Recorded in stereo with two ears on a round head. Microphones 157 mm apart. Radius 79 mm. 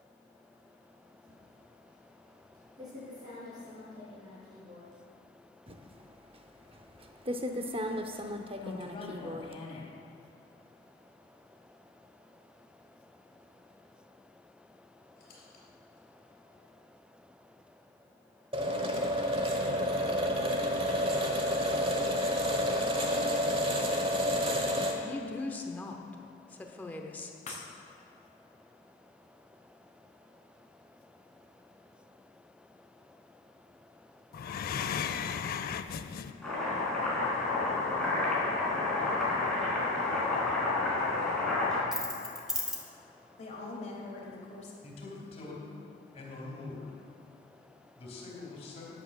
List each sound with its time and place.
1.3 s typing on a keyboard: 25° right (ahead or behind), 4.5 m
5.7 s typing on a keyboard: 30° right (ahead or behind), 0.7 m
8.6 s a woman speaking: 30° left (ahead or behind), 3 m
15.2 s a squeak: 60° left (ahead or behind), 4 m
18.5 s a drill: 30° right (ahead or behind), 1.2 m
25.0 s a woman speaking: 10° left (ahead or behind), 0.9 m
27.5 s breaking glass: 40° left (ahead or behind), 3.5 m
34.3 s breathing: 55° left (ahead or behind), 0.6 m
36.4 s chopping: 5° left (ahead or behind), 4 m
41.9 s keys jangling: centre (ahead or behind), 1.5 m
43.4 s a woman speaking: 40° left (ahead or behind), 2.5 m
44.8 s a man speaking: 35° left (ahead or behind), 3 m